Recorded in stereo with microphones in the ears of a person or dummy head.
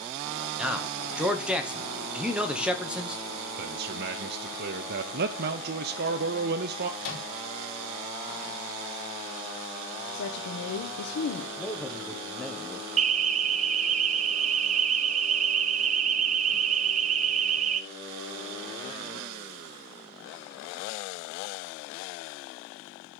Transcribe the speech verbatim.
Now, George Jackson, do you know the Shepherdsons? Then Sir Magnus declared that let Mountjoy Scarborough and his father... Such a name is he. Nobody would know it.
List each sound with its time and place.
0.6 s a man speaking: 5° right (ahead or behind), 1.0 m
3.6 s a man speaking: 55° right (ahead or behind), 0.6 m
7.0 s a microwave: 65° left (ahead or behind), 2.5 m
10.1 s a woman speaking: 70° left (ahead or behind), 1.0 m
11.6 s a man speaking: centre (ahead or behind), 1.1 m
13.0 s an alarm: 40° right (ahead or behind), 0.6 m